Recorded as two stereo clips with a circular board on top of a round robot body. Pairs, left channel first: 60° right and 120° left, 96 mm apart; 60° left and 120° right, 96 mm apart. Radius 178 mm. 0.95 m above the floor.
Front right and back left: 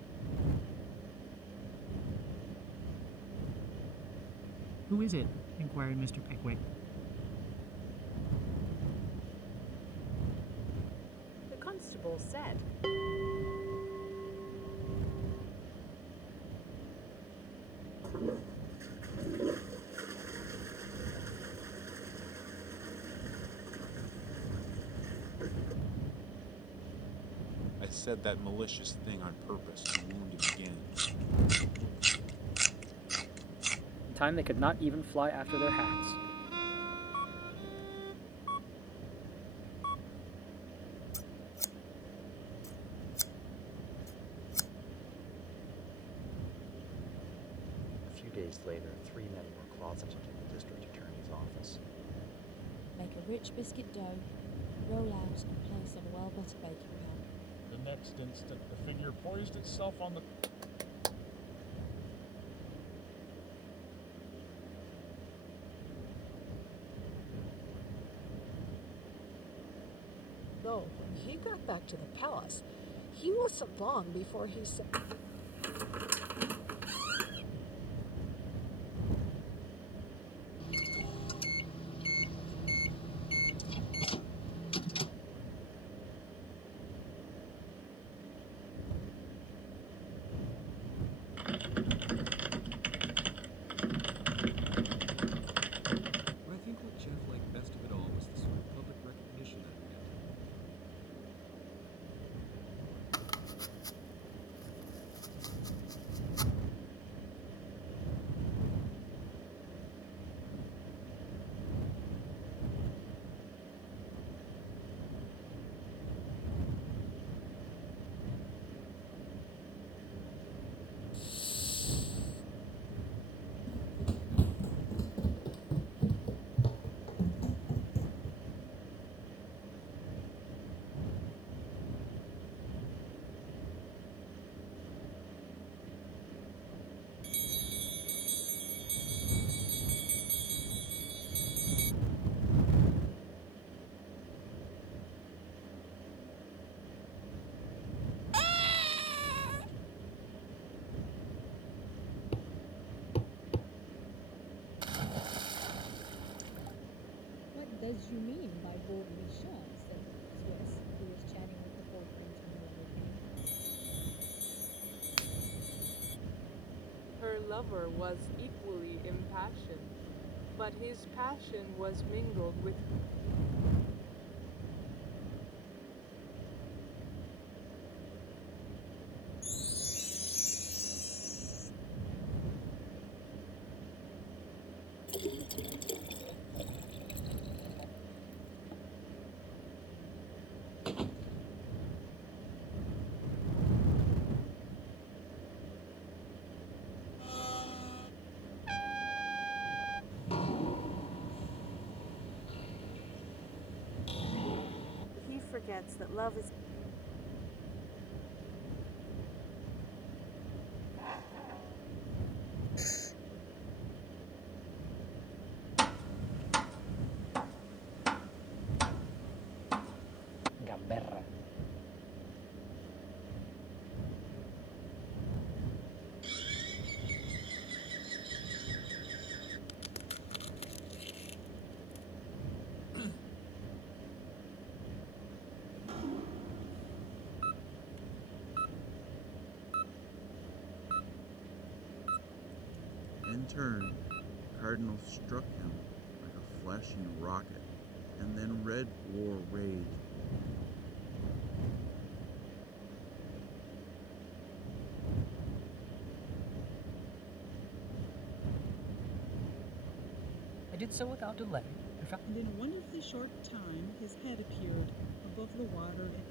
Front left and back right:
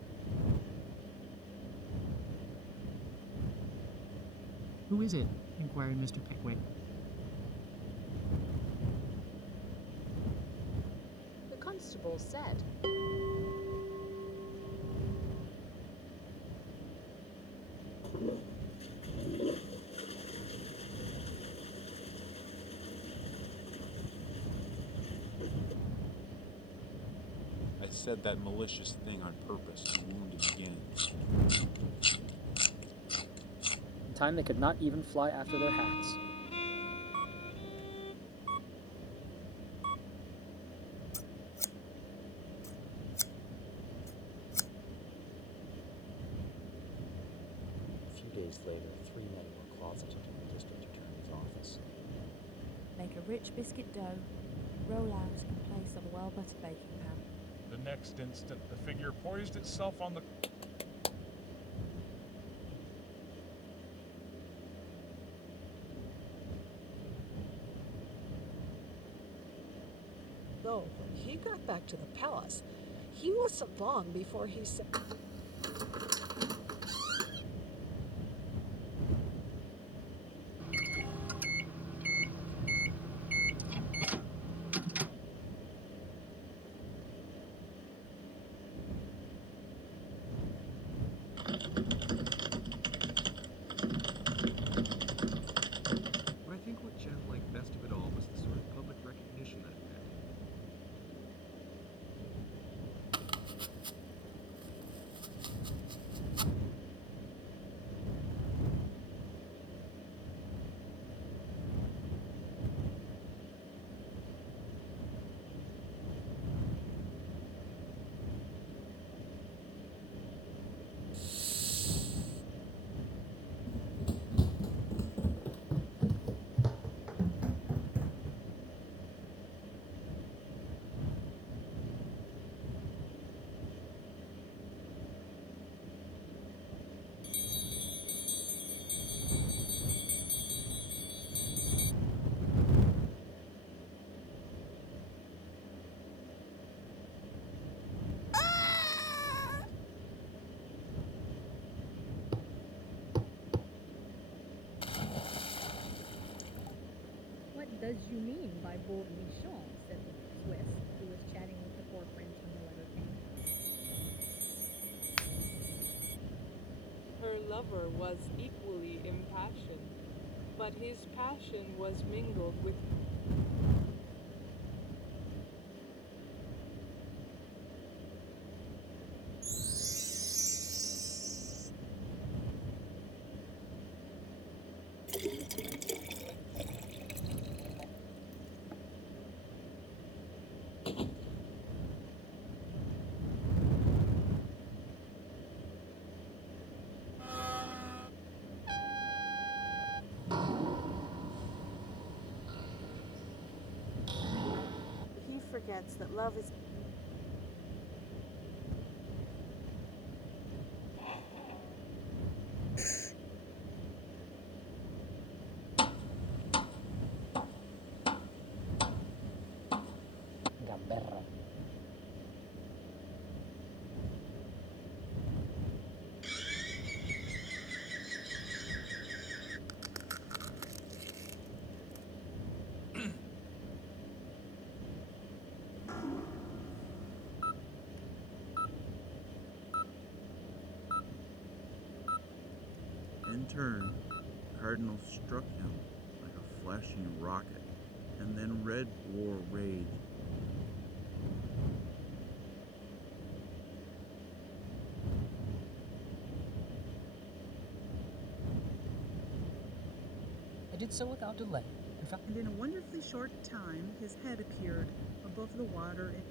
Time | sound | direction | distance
4.9 | a man speaking | 175° right | ?
11.5 | a woman speaking | 5° left | ?
12.8 | a bell | 150° right | ?
18.0 | a toilet flushing | 60° left | ?
27.8 | a man speaking | 85° left | ?
29.9 | chewing | 30° left | ?
34.1 | a man speaking | 165° right | ?
35.5 | a violin | 75° left | ?
37.1 | a camera shutter | 105° right | ?
41.1 | scissors | straight ahead | ?
48.1 | a man speaking | 40° left | ?
53.0 | a woman speaking | 50° right | ?
57.7 | a man speaking | 30° right | ?
60.4 | a clap | 75° left | ?
70.6 | a woman speaking | 95° right | ?
74.9 | a squeak | 170° right | ?
80.6 | a microwave | 50° right | ?
91.4 | typing on a keyboard | 165° right | ?
96.5 | a man speaking | 140° left | ?
103.1 | chopping | 105° right | ?
121.1 | a hiss | 95° right | ?
123.7 | running footsteps | 35° left | ?
137.2 | a bell | 100° left | ?
148.3 | a scream | 115° left | ?
152.3 | a thud | 75° right | ?
154.8 | a splash | 85° left | ?
157.5 | a woman speaking | 45° right | ?
163.4 | a bell | 50° right | ?
165.2 | a finger snap | 135° left | ?
167.2 | a woman speaking | 75° left | ?
179.4 | a chime | 65° right | ?
185.1 | a splash | 35° right | ?
190.8 | a thud | 35° left | ?
197.2 | a blender | 50° right | ?
198.7 | a trumpet | 160° right | ?
200.1 | dripping | 80° right | ?
205.2 | a woman speaking | 5° left | ?
211.0 | a squeak | 65° left | ?
212.8 | breathing | 5° right | ?
215.8 | tapping | 30° left | ?
220.6 | a man speaking | 140° right | ?
226.2 | a bird | 150° left | ?
229.7 | a crack | 60° right | ?
232.9 | throat clearing | 20° right | ?
235.7 | dripping | 120° left | ?
237.4 | a camera shutter | 105° left | ?
243.3 | a man speaking | 175° left | ?
260.7 | a man speaking | 165° right | ?
262.3 | a woman speaking | 60° right | ?